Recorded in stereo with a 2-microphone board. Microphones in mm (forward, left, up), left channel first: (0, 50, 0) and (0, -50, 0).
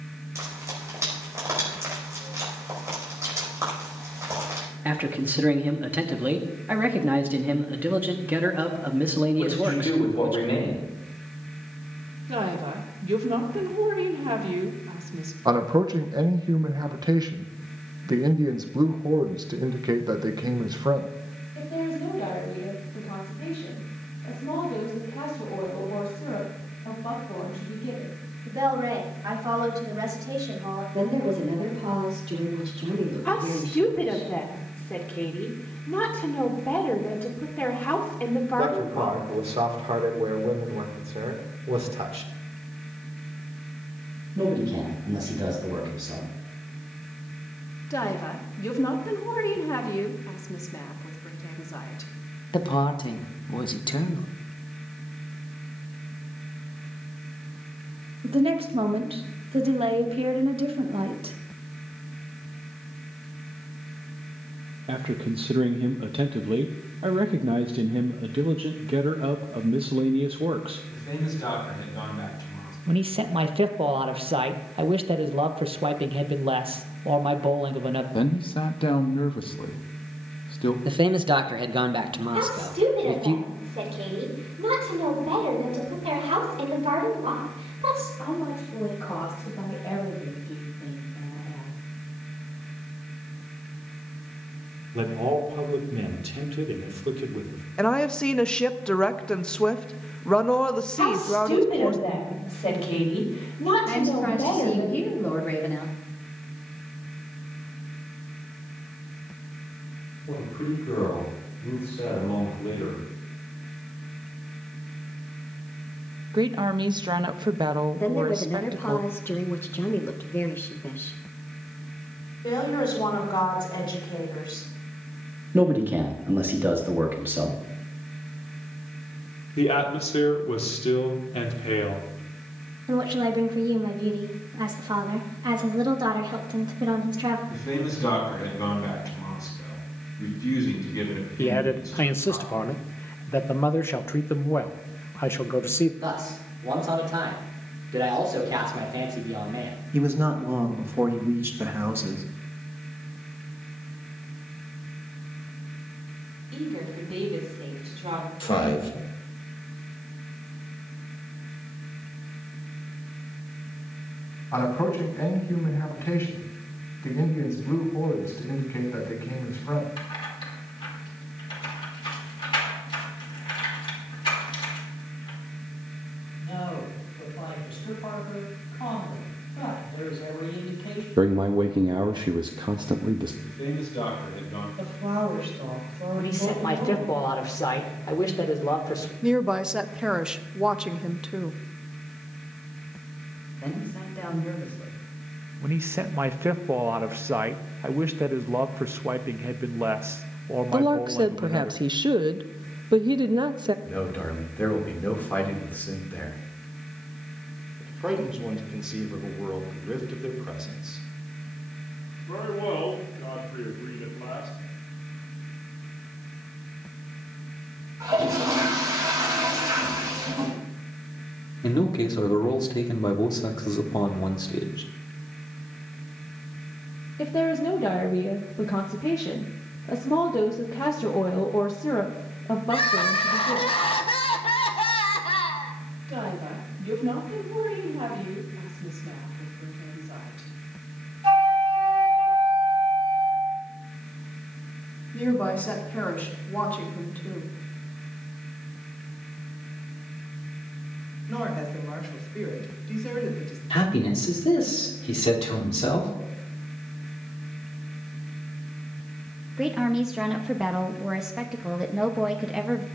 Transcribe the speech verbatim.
After considering him attentively, I recognized in him a diligent getter-up of miscellaneous What did you works. do with what remained? Diva, you've not been hoarding, have you? Asked Miss On approaching any human habitation, the Indians blew horns to indicate that they came as friends. If there is no diarrhea for constipation, a small dose of castor oil or syrup of buckthorn should be given. The bell rang. I followed to the recitation hall. Then there was another pause during which Johnny looked How very stupid sheepish. of them, said Katie, not to know better than to put their house in the garden Doctor hall. Park, who was soft-hearted where women were concerned, was touched. Nobody can, unless he does the work himself. Diva, you've not been hoarding, have you? Asked Miss Mapp with great anxiety. The parting was eternal. The next moment, the delay appeared in a different light. After considering him attentively, I recognized in him a diligent getter-up of miscellaneous works. The famous doctor had gone back to Moscow. When he sent my fifth ball out of sight, I wished that his love for swiping had been less, or my bowling of another. Then he sat down nervously. Still, the famous doctor had gone back to Moscow. How stupid of them, said Katie, not to know better than to put their house in the garden lot. That's how much will it cost to buy everything these things now have? Let all public men tempted and afflicted with them. And I have seen a ship direct and swift run o'er the sea throughout its course. How stupid of them, said Katie, not to know better to see you here, Lord Ravenel. What a pretty girl, Ruth said a moment later. Great armies drawn up for battle. Then there was another pause during which Johnny looked very sheepish. Failure is one of God's educators. Nobody can, unless he does the work himself. The atmosphere was still and pale. And what shall I bring for you, my beauty? Asked the father, as his little daughter helped him to put on his travel. The famous doctor had gone back to Moscow, refusing to give an opinion. He added, I insist upon it, that the mother shall treat them well. I shall go to see them. Thus, once on a time, did I also cast my fancy beyond man. He was not long before he reached the houses. Eager for David's sake to travel. Five. On approaching any human habitation, the Indians blew horns to indicate that they came as friends. Parker, calmly, but there's every indication. During my waking hours, she was constantly dis- The famous doctor had gone. The flower stalk. When he sent my fifth ball out of sight, I wished that his love for... Nearby sat Parrish, watching him too. Then he sat down nervously. When he sent my fifth ball out of sight, I wished that his love for swiping had been less. Or my the lark said perhaps he should, but he did not say... No, darling, there will be no fighting with sin there. It frightens one to conceive of a world bereft of their presence. Very well, Godfrey agreed at last. In no case are the roles taken by both sexes upon one stage. If there is no diarrhea for constipation, a small dose of castor oil or syrup of buckthorn should be given. Diva, you've not been hoarding, have you? Asked Miss Mapp with great anxiety. Nearby sat Parrish, watching him too. Nor has the martial spirit deserted the dis- Happiness is this, he said to himself. Great armies drawn up for battle were a spectacle that no boy could ever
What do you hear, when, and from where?
0.3 s frying: 30° right (ahead or behind), 5 m
4.8 s a man speaking: 15° right (ahead or behind), 1.2 m
9.4 s a man speaking: 65° left (ahead or behind), 4 m
12.3 s a woman speaking: 75° right (ahead or behind), 1.8 m
15.4 s a man speaking: 40° right (ahead or behind), 0.6 m
21.6 s a woman speaking: 80° left, 6.5 m
28.4 s a woman speaking: 40° right (ahead or behind), 2.5 m
30.9 s a woman speaking: 70° right (ahead or behind), 2.5 m
33.2 s a woman speaking: 20° left (ahead or behind), 2 m
38.6 s a man speaking: 75° right (ahead or behind), 1.9 m
44.4 s a man speaking: 40° right (ahead or behind), 6 m
47.9 s a woman speaking: 35° left (ahead or behind), 1.4 m
52.5 s a woman speaking: 50° left (ahead or behind), 0.9 m
58.2 s a woman speaking: 65° right (ahead or behind), 1.1 m
64.9 s a man speaking: 65° right (ahead or behind), 0.6 m
70.9 s a man speaking: 40° left (ahead or behind), 5 m
72.9 s a man speaking: 65° right (ahead or behind), 0.7 m
78.1 s a man speaking: 60° left (ahead or behind), 0.8 m
80.8 s a man speaking: 55° right (ahead or behind), 0.7 m
82.3 s a woman speaking: 85° right, 5.5 m
88.2 s a woman speaking: 30° left (ahead or behind), 5 m
94.9 s a man speaking: 75° right (ahead or behind), 1.7 m
97.8 s a woman speaking: 10° left (ahead or behind), 0.6 m
101.0 s a woman speaking: 80° left, 3.5 m
103.8 s a woman speaking: 15° left (ahead or behind), 2 m
110.3 s a man speaking: 90° left, 4.5 m
116.3 s a woman speaking: 50° right (ahead or behind), 0.6 m
118.0 s a woman speaking: 25° left (ahead or behind), 0.7 m
122.4 s a woman speaking: 50° left (ahead or behind), 4 m
125.5 s a man speaking: 20° right (ahead or behind), 1.8 m
129.6 s a man speaking: 75° left (ahead or behind), 1.5 m
132.9 s a woman speaking: 45° right (ahead or behind), 1.4 m
137.5 s a man speaking: 35° left (ahead or behind), 6 m
141.4 s a man speaking: 20° left (ahead or behind), 0.6 m
146.0 s a man speaking: 45° right (ahead or behind), 3 m
149.9 s a man speaking: 20° right (ahead or behind), 1.3 m
156.5 s a woman speaking: 80° right, 5.5 m
158.4 s a man speaking: 55° left (ahead or behind), 2 m
164.5 s a man speaking: 35° left (ahead or behind), 3 m
170.0 s keys jangling: 55° left (ahead or behind), 2.5 m
176.4 s a man speaking: 65° left (ahead or behind), 7.5 m
181.2 s a man speaking: 50° right (ahead or behind), 0.6 m
183.4 s a man speaking: 70° left (ahead or behind), 4.5 m
184.8 s a woman speaking: 90° right, 6 m
186.2 s a man speaking: 35° left (ahead or behind), 1.7 m
189.2 s a woman speaking: 5° right (ahead or behind), 0.6 m
193.6 s a man speaking: 15° left (ahead or behind), 3 m
195.6 s a man speaking: 25° right (ahead or behind), 0.5 m
200.7 s a woman speaking: 45° right (ahead or behind), 0.5 m
203.8 s a man speaking: 15° left (ahead or behind), 2 m
207.8 s a man speaking: 10° right (ahead or behind), 2 m
212.3 s a man speaking: 65° left (ahead or behind), 2.5 m
218.0 s a toilet flushing: 35° right (ahead or behind), 5.5 m
221.6 s a man speaking: 40° left (ahead or behind), 1.2 m
227.2 s a woman speaking: 35° left (ahead or behind), 0.8 m
232.7 s crying: 60° left (ahead or behind), 0.9 m
236.1 s a woman speaking: 85° right, 5 m
241.2 s a flute: 75° right (ahead or behind), 3 m
245.1 s a woman speaking: 15° left (ahead or behind), 2.5 m
251.3 s a woman speaking: 5° left (ahead or behind), 3.5 m
253.7 s a man speaking: 85° left, 3 m
259.6 s a woman speaking: 5° right (ahead or behind), 0.7 m